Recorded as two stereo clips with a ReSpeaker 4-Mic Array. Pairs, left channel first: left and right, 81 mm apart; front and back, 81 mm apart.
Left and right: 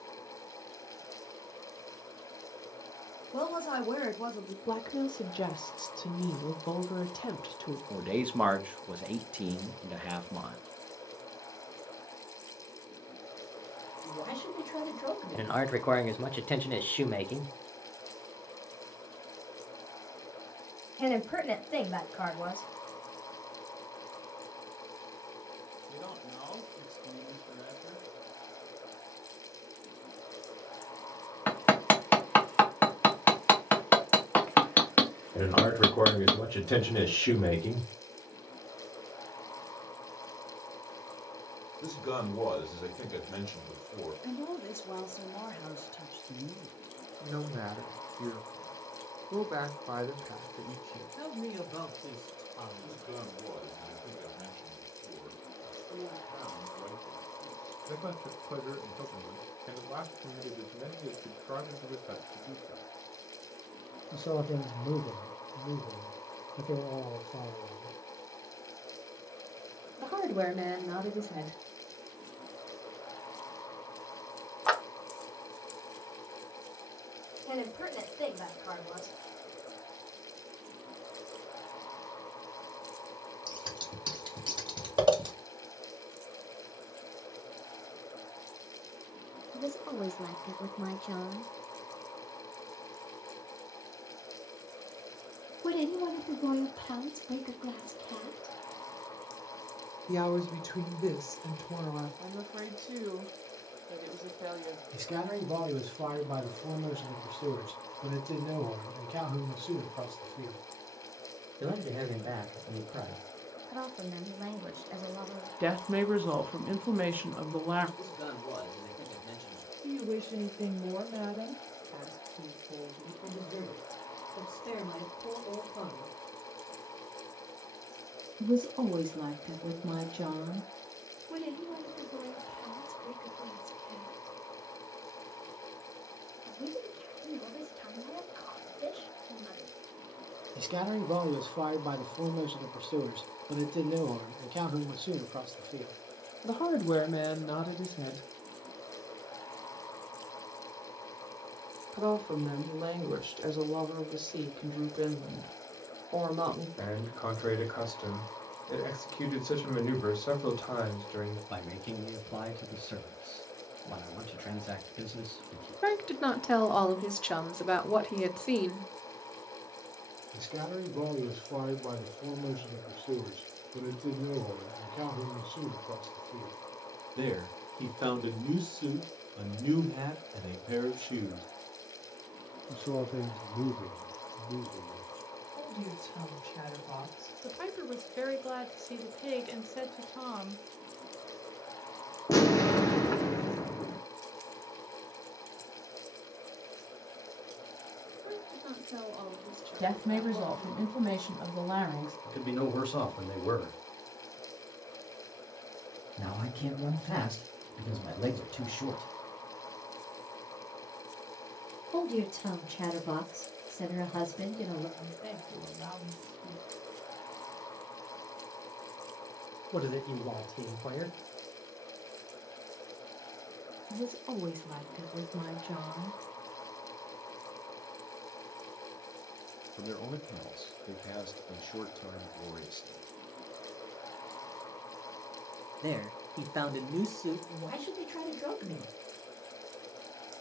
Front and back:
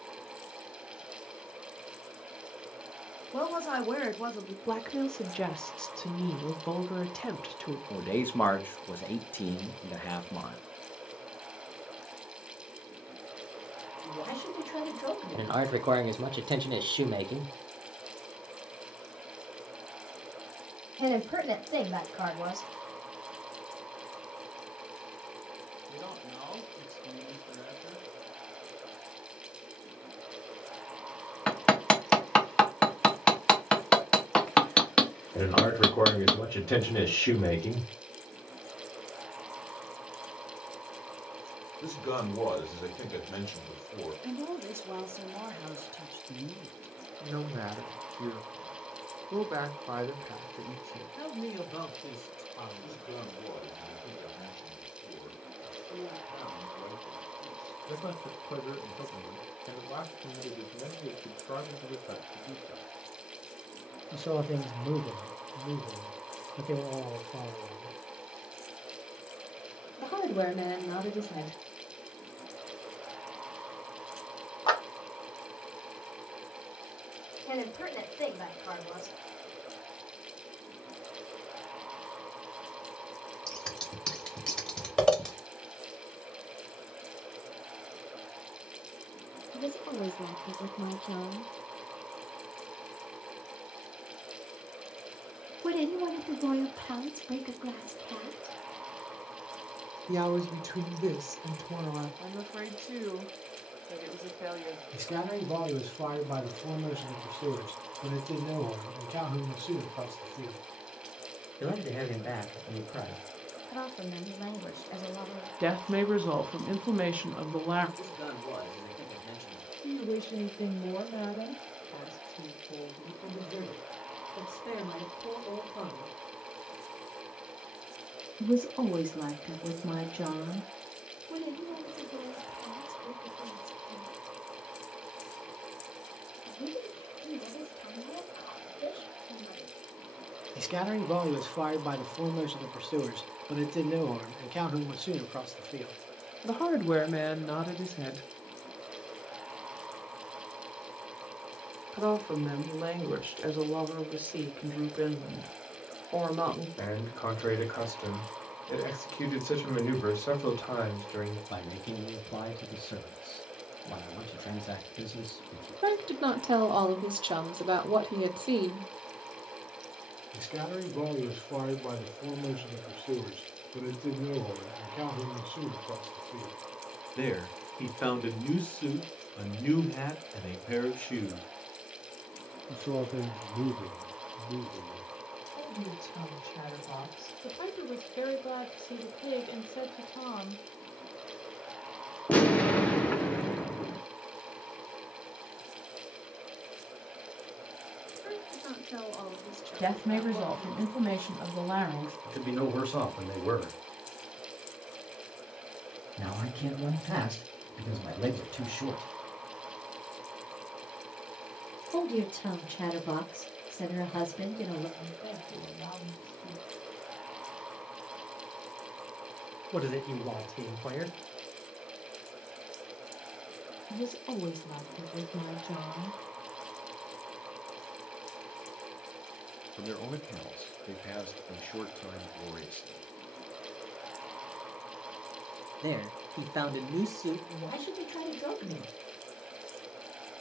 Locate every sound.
3.3 s a woman speaking: 75° left, 0.9 m
4.7 s a woman speaking: 80° left, 0.5 m
7.9 s a man speaking: 30° right, 0.6 m
14.0 s a man speaking: 55° left, 1.6 m
15.3 s a man speaking: 160° left, 0.6 m
21.0 s a woman speaking: 155° left, 1.0 m
25.9 s a man speaking: 120° left, 1.7 m
31.5 s hammering: 65° left, 0.7 m
35.4 s a man speaking: 50° left, 1.3 m
41.8 s a man speaking: 50° left, 1.4 m
44.2 s a woman speaking: 130° left, 0.5 m
47.2 s a man speaking: 130° right, 0.6 m
51.2 s a man speaking: 55° left, 1.8 m
52.8 s a man speaking: 30° right, 1.4 m
57.9 s a man speaking: 25° right, 0.6 m
64.1 s a man speaking: 85° left, 0.5 m
70.0 s a woman speaking: 35° right, 1.0 m
74.7 s a clap: 10° left, 1.1 m
77.5 s a woman speaking: 55° left, 1.6 m
83.5 s scissors: 80° right, 1.0 m
89.5 s a woman speaking: 5° left, 0.6 m
95.6 s a woman speaking: 110° left, 1.1 m
100.1 s a woman speaking: 135° left, 0.8 m
102.2 s a woman speaking: 120° right, 0.6 m
104.9 s a man speaking: 130° right, 1.0 m
111.6 s a man speaking: 75° right, 1.0 m
113.7 s a woman speaking: 45° right, 0.7 m
115.6 s a woman speaking: 125° right, 0.5 m
118.0 s a man speaking: 55° left, 1.4 m
119.8 s a woman speaking: 40° right, 0.9 m
123.2 s a man speaking: 55° left, 1.4 m
128.4 s a woman speaking: 105° right, 0.6 m
131.3 s a woman speaking: 175° right, 0.8 m
136.5 s a woman speaking: straight ahead, 1.2 m
140.6 s a man speaking: 100° right, 0.5 m
146.4 s a woman speaking: 75° left, 0.5 m
151.9 s a woman speaking: 110° right, 0.8 m
156.8 s a man speaking: 55° left, 1.2 m
161.5 s a man speaking: 20° left, 1.3 m
165.8 s a woman speaking: 170° left, 0.5 m
170.3 s a man speaking: 110° right, 1.0 m
177.2 s a man speaking: 75° right, 0.8 m
182.7 s a man speaking: 150° left, 0.6 m
185.6 s a woman speaking: 40° left, 1.5 m
187.4 s a woman speaking: straight ahead, 0.7 m
192.3 s an explosion: 65° left, 0.6 m
198.2 s a woman speaking: 85° right, 0.9 m
199.8 s a woman speaking: 115° right, 1.3 m
202.2 s a man speaking: 105° left, 1.4 m
206.2 s a man speaking: 105° left, 1.4 m
211.9 s a woman speaking: 55° left, 0.7 m
215.0 s a woman speaking: 10° left, 1.3 m
219.7 s a man speaking: 75° left, 0.8 m
223.9 s a woman speaking: 25° right, 0.6 m
229.8 s a man speaking: 70° left, 0.6 m
235.8 s a man speaking: 135° right, 0.5 m
237.5 s a man speaking: 40° left, 1.3 m